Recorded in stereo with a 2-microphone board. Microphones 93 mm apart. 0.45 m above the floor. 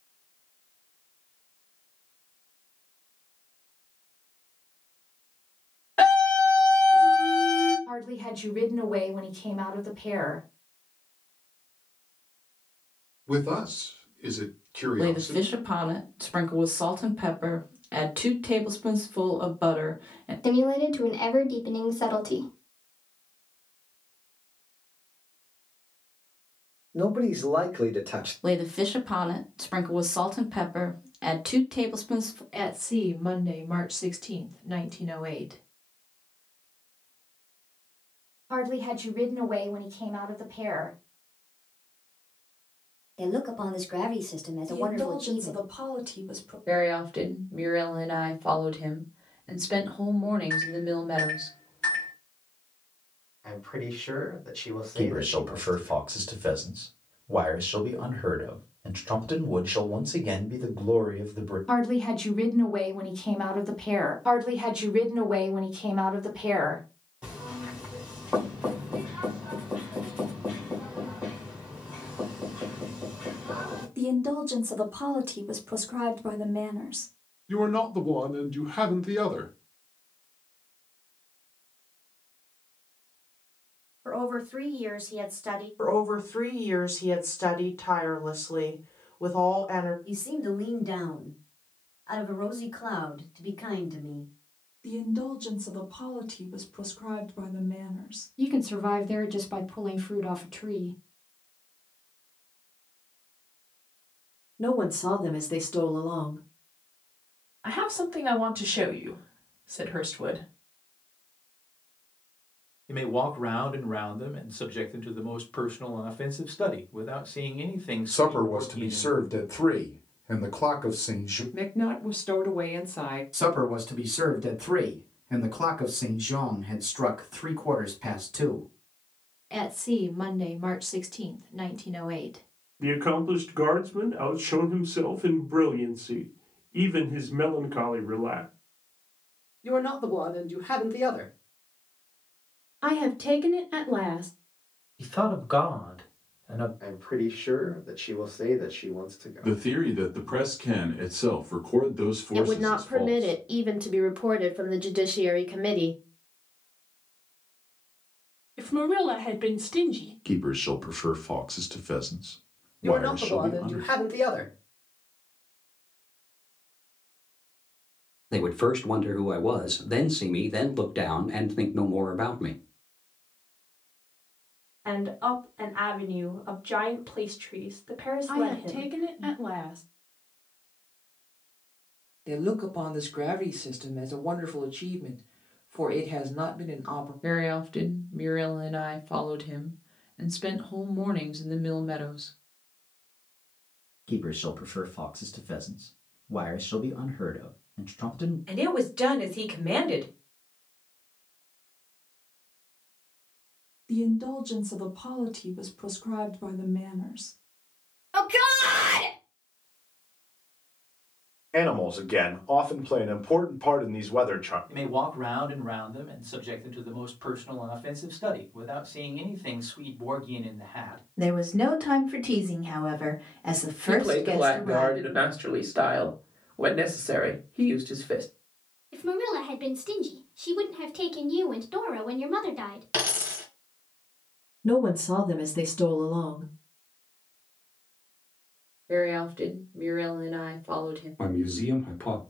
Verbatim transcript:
Hardly had you ridden away when he came out of the pear. With us? Is it curiosity? Lay the fish upon it, sprinkle with salt and pepper, add two tablespoonsful of butter, and stimulated to an ever-deepening subtlety. Nobody's likely to touch. Lay the fish upon it, sprinkle with salt and pepper, add two tablespoons at sea, Monday, March sixteenth, nineteen oh eight. Hardly had you ridden away when he came out of the pear. They look upon this gravity system as a wonderful achievement. Of the polity was pro- Very often, Muriel and I followed him and spent whole mornings in the mill meadows. I'm pretty sure that she will say Keepers shall prefer foxes to pheasants, wires shall be unheard of, and Trumpton Wood shall once again be the glory of the Brit. Hardly had you ridden away when he came out of the pear. Hardly had you ridden away when he came out of the pear. The indulgence of the polity was proscribed by the manners. You are not the one, and you haven't the other. For over three years he had studied. For over three years he had studied tirelessly, with all energy. You seemed to lean down, out of a rosy cloud, to be kind to me. The indulgence of the polity was proscribed by the manners. You can survive there just by pulling fruit off a tree. No one saw them as they stole along. I have something I want to show you, said Hurstwood. You may walk round and round them and subject them to the most personal and offensive study without seeing anything. Supper was to be served at three, and the clock of Saint Jean. McNutt was stowed away inside. Supper was to be served at three, and the clock of Saint Jean had struck three quarters past two. At sea, Monday, March sixteenth, nineteen oh eight. The accomplished guardsman outshone himself in brilliancy. Even his melancholy relaxed. You are not the one, and you haven't the other. I have taken it at last. He thought of God, and of... I'm pretty sure that she will say that she wants to go. The theory that the press can itself record those forces is false. It would not permit it even to be reported from the Judiciary Committee. If Marilla had been stingy... Keepers shall prefer foxes to pheasants. You are not the one, and you haven't the other. They would first wonder who I was, then see me, then look down, and think no more about me. And up an avenue of giant place trees, the Paris led him. I have taken it at last. They look upon this gravity system as a wonderful achievement, for it has not been in operation. Very often, Muriel and I followed him, and spent whole mornings in the mill meadows. Keepers shall prefer foxes to pheasants, wires shall be unheard of, and Trumpton... And it was done as he commanded. The indulgence of the polity was proscribed by the manners. Oh, God! Animals, again, often play an important part in these weather charts. You may walk round and round them and subject them to the most personal and offensive study without seeing anything Swedenborgian in the hat. There was no time for teasing, however, as the first guest arrived. He played the blackguard in a masterly style. When necessary, he used his fist. If Marilla had been stingy, she wouldn't have taken you and Dora when your mother died. No one saw them as they stole along. Very often, Muriel and I followed him. My museum hypothesis.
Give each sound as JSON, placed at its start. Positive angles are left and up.
{"t": 6.0, "sound": "a scream", "side_deg": 20, "distance_m": 1.5}
{"t": 7.9, "sound": "a woman speaking", "side_deg": 0, "distance_m": 1.7}
{"t": 13.3, "sound": "a man speaking", "side_deg": -20, "distance_m": 1.6}
{"t": 15.0, "sound": "a woman speaking", "side_deg": -20, "distance_m": 1.1}
{"t": 20.4, "sound": "a woman speaking", "side_deg": 50, "distance_m": 1.0}
{"t": 26.9, "sound": "a man speaking", "side_deg": -20, "distance_m": 1.2}
{"t": 28.4, "sound": "a woman speaking", "side_deg": -5, "distance_m": 0.7}
{"t": 32.5, "sound": "a woman speaking", "side_deg": -5, "distance_m": 0.9}
{"t": 38.5, "sound": "a woman speaking", "side_deg": -30, "distance_m": 1.4}
{"t": 43.2, "sound": "a woman speaking", "side_deg": 5, "distance_m": 1.5}
{"t": 44.7, "sound": "a woman speaking", "side_deg": -20, "distance_m": 1.9}
{"t": 46.7, "sound": "a woman speaking", "side_deg": -10, "distance_m": 1.7}
{"t": 50.5, "sound": "a microwave", "side_deg": 15, "distance_m": 1.6}
{"t": 53.4, "sound": "a man speaking", "side_deg": 10, "distance_m": 1.9}
{"t": 55.0, "sound": "a man speaking", "side_deg": -20, "distance_m": 1.5}
{"t": 61.7, "sound": "a woman speaking", "side_deg": 5, "distance_m": 0.8}
{"t": 64.2, "sound": "a woman speaking", "side_deg": -10, "distance_m": 1.6}
{"t": 67.2, "sound": "knocking", "side_deg": -15, "distance_m": 1.7}
{"t": 74.0, "sound": "a woman speaking", "side_deg": -25, "distance_m": 0.8}
{"t": 77.5, "sound": "a man speaking", "side_deg": -5, "distance_m": 0.9}
{"t": 84.0, "sound": "a woman speaking", "side_deg": -20, "distance_m": 0.9}
{"t": 85.8, "sound": "a woman speaking", "side_deg": 30, "distance_m": 1.1}
{"t": 90.0, "sound": "a woman speaking", "side_deg": 40, "distance_m": 1.2}
{"t": 94.8, "sound": "a woman speaking", "side_deg": 15, "distance_m": 1.2}
{"t": 98.4, "sound": "a woman speaking", "side_deg": 0, "distance_m": 0.8}
{"t": 104.6, "sound": "a woman speaking", "side_deg": 30, "distance_m": 0.8}
{"t": 107.6, "sound": "a woman speaking", "side_deg": -20, "distance_m": 1.8}
{"t": 112.9, "sound": "a man speaking", "side_deg": 20, "distance_m": 0.8}
{"t": 118.1, "sound": "a man speaking", "side_deg": 35, "distance_m": 1.1}
{"t": 121.5, "sound": "a woman speaking", "side_deg": 20, "distance_m": 0.7}
{"t": 123.3, "sound": "a man speaking", "side_deg": -5, "distance_m": 1.8}
{"t": 129.5, "sound": "a woman speaking", "side_deg": 0, "distance_m": 0.8}
{"t": 132.8, "sound": "a man speaking", "side_deg": -30, "distance_m": 1.1}
{"t": 139.6, "sound": "a man speaking", "side_deg": 30, "distance_m": 1.0}
{"t": 142.8, "sound": "a woman speaking", "side_deg": -20, "distance_m": 1.2}
{"t": 145.0, "sound": "a man speaking", "side_deg": 0, "distance_m": 1.3}
{"t": 146.8, "sound": "a man speaking", "side_deg": 5, "distance_m": 1.2}
{"t": 149.4, "sound": "a man speaking", "side_deg": -10, "distance_m": 1.0}
{"t": 152.3, "sound": "a woman speaking", "side_deg": -15, "distance_m": 0.7}
{"t": 158.6, "sound": "a woman speaking", "side_deg": -5, "distance_m": 1.0}
{"t": 160.2, "sound": "a man speaking", "side_deg": 5, "distance_m": 0.7}
{"t": 162.8, "sound": "a man speaking", "side_deg": 25, "distance_m": 1.3}
{"t": 168.3, "sound": "a man speaking", "side_deg": 10, "distance_m": 0.9}
{"t": 174.8, "sound": "a woman speaking", "side_deg": -25, "distance_m": 1.5}
{"t": 178.3, "sound": "a woman speaking", "side_deg": -20, "distance_m": 1.1}
{"t": 182.3, "sound": "a woman speaking", "side_deg": -15, "distance_m": 1.1}
{"t": 187.2, "sound": "a woman speaking", "side_deg": 5, "distance_m": 0.7}
{"t": 194.1, "sound": "a man speaking", "side_deg": 25, "distance_m": 1.7}
{"t": 198.5, "sound": "a woman speaking", "side_deg": -10, "distance_m": 1.8}
{"t": 203.9, "sound": "a woman speaking", "side_deg": 5, "distance_m": 0.8}
{"t": 208.1, "sound": "a shout", "side_deg": -15, "distance_m": 1.2}
{"t": 211.5, "sound": "a man speaking", "side_deg": 15, "distance_m": 1.3}
{"t": 214.7, "sound": "a man speaking", "side_deg": -25, "distance_m": 1.8}
{"t": 221.2, "sound": "a woman speaking", "side_deg": -15, "distance_m": 1.4}
{"t": 223.9, "sound": "a woman speaking", "side_deg": -15, "distance_m": 1.2}
{"t": 228.9, "sound": "a woman speaking", "side_deg": -10, "distance_m": 1.1}
{"t": 232.9, "sound": "a dropped coin", "side_deg": -25, "distance_m": 1.5}
{"t": 234.6, "sound": "a woman speaking", "side_deg": 25, "distance_m": 2.0}
{"t": 238.9, "sound": "a woman speaking", "side_deg": -20, "distance_m": 1.5}
{"t": 241.2, "sound": "a man speaking", "side_deg": 20, "distance_m": 1.0}